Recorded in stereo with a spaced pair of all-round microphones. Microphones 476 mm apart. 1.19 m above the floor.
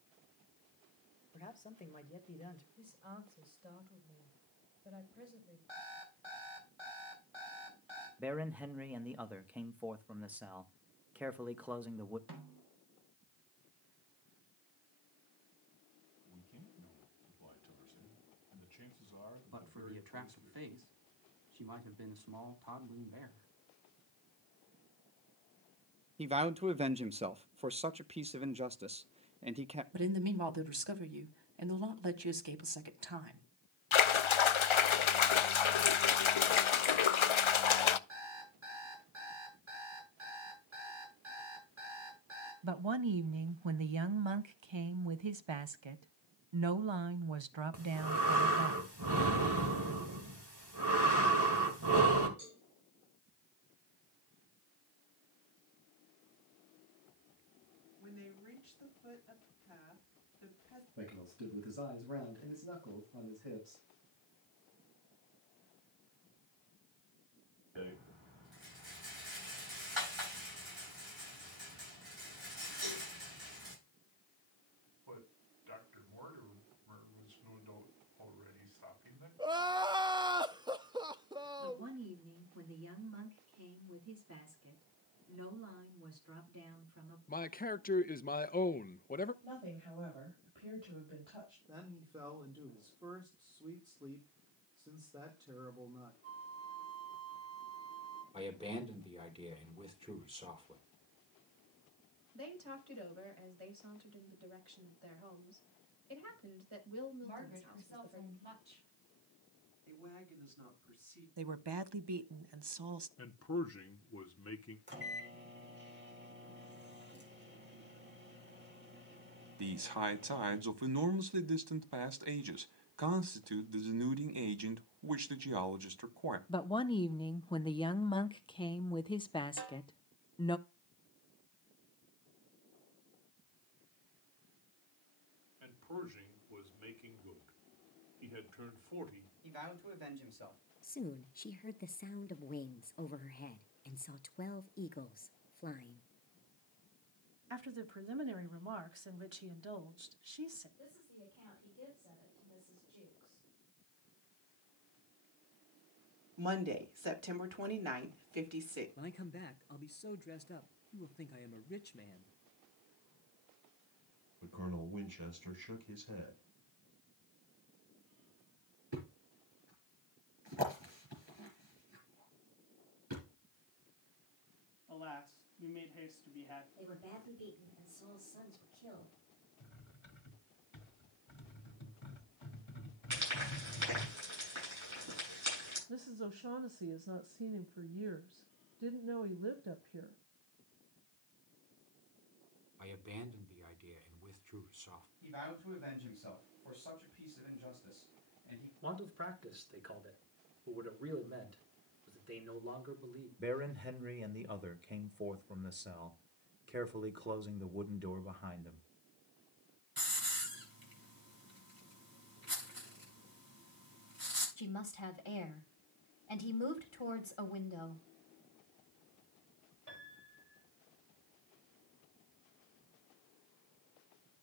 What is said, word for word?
Perhaps something might yet be done. This answer startled me, but I presently... Baron Henry and the other came forth from the cell, carefully closing the wood... We can't know, replied Tillerson, and the chances are... But for the attractive face, she might have been a small, toddling bear. He vowed to avenge himself for such a piece of injustice, and he kept... But in the meanwhile, they'll discover you, and they'll not let you escape a second time. But one evening, when the young monk came with his basket, no line was dropped down on the When they reached the foot of the path, the peasant... Michael stood with his eyes round and his knuckles on his hips. Okay. But Doctor Mortimer was no doubt already stopping them. But one evening, when the young monk came with his basket, no line was dropped down from a... My character is my own. Whatever... Nothing, however, appeared to have been touched. Then he fell into his first sweet sleep since that terrible night. I abandoned the idea and withdrew softly. They talked it over as they sauntered in the direction of their homes. It happened that Will Milton's house was the much. A wagon is not perceived. They were badly beaten, and Saul... And Pershing was making... These high tides of enormously distant past ages constitute the denuding agent which the geologist required. But one evening, when the young monk came with his basket, no... And Pershing was making good. He had turned forty. He vowed to avenge himself. Soon she heard the sound of wings over her head and saw twelve eagles flying. After the preliminary remarks in which he indulged, she said, "This is the account he gives of it to Missus Jukes." Monday, September twenty-ninth, fifty-six. When I come back, I'll be so dressed up, you will think I am a rich man. But Colonel Winchester shook his head. Alas, we made haste to be happy. They were badly beaten, and Saul's sons were killed. Missus O'Shaughnessy has not seen him for years. Didn't know he lived up here. I abandoned the idea and withdrew softly. He vowed to avenge himself for such a piece of injustice, and he... Want of practice, they called it. But what it really meant was that they no longer believed. Baron Henry and the other came forth from the cell, carefully closing the wooden door behind them. She must have air, and he moved towards a window.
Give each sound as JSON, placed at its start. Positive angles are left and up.
{"t": 1.3, "sound": "a man speaking", "side_deg": 15, "distance_m": 2.0}
{"t": 2.8, "sound": "a woman speaking", "side_deg": -20, "distance_m": 5.0}
{"t": 5.7, "sound": "an alarm clock", "side_deg": -85, "distance_m": 3.5}
{"t": 8.2, "sound": "a man speaking", "side_deg": -5, "distance_m": 1.0}
{"t": 12.3, "sound": "a snare drum", "side_deg": -80, "distance_m": 3.0}
{"t": 16.2, "sound": "a man speaking", "side_deg": -55, "distance_m": 4.5}
{"t": 19.5, "sound": "a man speaking", "side_deg": -50, "distance_m": 1.6}
{"t": 26.2, "sound": "a man speaking", "side_deg": -15, "distance_m": 0.6}
{"t": 29.9, "sound": "a woman speaking", "side_deg": -60, "distance_m": 1.2}
{"t": 33.9, "sound": "a splash", "side_deg": 80, "distance_m": 0.5}
{"t": 38.1, "sound": "an alarm clock", "side_deg": -80, "distance_m": 5.5}
{"t": 42.6, "sound": "a woman speaking", "side_deg": -65, "distance_m": 0.6}
{"t": 47.7, "sound": "breathing", "side_deg": -55, "distance_m": 2.0}
{"t": 52.4, "sound": "a cowbell", "side_deg": -60, "distance_m": 7.0}
{"t": 58.0, "sound": "a woman speaking", "side_deg": -70, "distance_m": 6.5}
{"t": 61.0, "sound": "a man speaking", "side_deg": -80, "distance_m": 5.5}
{"t": 67.8, "sound": "a rattle", "side_deg": -75, "distance_m": 7.5}
{"t": 72.8, "sound": "a cowbell", "side_deg": -70, "distance_m": 6.5}
{"t": 75.1, "sound": "a man speaking", "side_deg": -60, "distance_m": 5.5}
{"t": 79.4, "sound": "crying", "side_deg": -10, "distance_m": 0.5}
{"t": 81.6, "sound": "a woman speaking", "side_deg": -30, "distance_m": 2.0}
{"t": 87.3, "sound": "a man speaking", "side_deg": 20, "distance_m": 0.5}
{"t": 89.4, "sound": "a woman speaking", "side_deg": -75, "distance_m": 5.5}
{"t": 91.7, "sound": "a man speaking", "side_deg": -10, "distance_m": 1.7}
{"t": 96.2, "sound": "a flute", "side_deg": -70, "distance_m": 2.5}
{"t": 98.3, "sound": "a man speaking", "side_deg": -15, "distance_m": 3.5}
{"t": 102.3, "sound": "a woman speaking", "side_deg": -80, "distance_m": 4.0}
{"t": 107.2, "sound": "a woman speaking", "side_deg": -70, "distance_m": 5.5}
{"t": 109.9, "sound": "a man speaking", "side_deg": -85, "distance_m": 7.0}
{"t": 111.4, "sound": "a woman speaking", "side_deg": -60, "distance_m": 0.7}
{"t": 113.2, "sound": "a man speaking", "side_deg": 30, "distance_m": 0.9}
{"t": 114.9, "sound": "a microwave", "side_deg": -20, "distance_m": 2.0}
{"t": 119.6, "sound": "a man speaking", "side_deg": -55, "distance_m": 0.9}
{"t": 126.5, "sound": "a woman speaking", "side_deg": 10, "distance_m": 0.7}
{"t": 129.6, "sound": "a snare drum", "side_deg": -50, "distance_m": 1.6}
{"t": 135.6, "sound": "a man speaking", "side_deg": -75, "distance_m": 2.0}
{"t": 139.4, "sound": "a man speaking", "side_deg": -70, "distance_m": 3.5}
{"t": 140.8, "sound": "a woman speaking", "side_deg": 20, "distance_m": 0.5}
{"t": 147.5, "sound": "a woman speaking", "side_deg": -65, "distance_m": 1.4}
{"t": 150.8, "sound": "a woman speaking", "side_deg": -75, "distance_m": 5.0}
{"t": 156.4, "sound": "a woman speaking", "side_deg": -70, "distance_m": 1.8}
{"t": 159.0, "sound": "a man speaking", "side_deg": 20, "distance_m": 0.8}
{"t": 164.4, "sound": "a man speaking", "side_deg": -45, "distance_m": 4.0}
{"t": 168.9, "sound": "a thud", "side_deg": -60, "distance_m": 4.5}
{"t": 174.9, "sound": "a man speaking", "side_deg": -75, "distance_m": 6.0}
{"t": 176.8, "sound": "a woman speaking", "side_deg": -75, "distance_m": 7.0}
{"t": 179.6, "sound": "cutlery clinking", "side_deg": 75, "distance_m": 1.8}
{"t": 183.1, "sound": "frying", "side_deg": -80, "distance_m": 8.0}
{"t": 185.9, "sound": "a woman speaking", "side_deg": -60, "distance_m": 0.8}
{"t": 192.8, "sound": "a man speaking", "side_deg": -40, "distance_m": 1.4}
{"t": 195.2, "sound": "a man speaking", "side_deg": -65, "distance_m": 5.5}
{"t": 198.8, "sound": "a man speaking", "side_deg": -30, "distance_m": 3.5}
{"t": 203.4, "sound": "a man speaking", "side_deg": -20, "distance_m": 1.1}
{"t": 210.0, "sound": "a hiss", "side_deg": -45, "distance_m": 3.0}
{"t": 214.6, "sound": "a woman speaking", "side_deg": 70, "distance_m": 1.4}
{"t": 219.9, "sound": "a piano", "side_deg": -60, "distance_m": 5.5}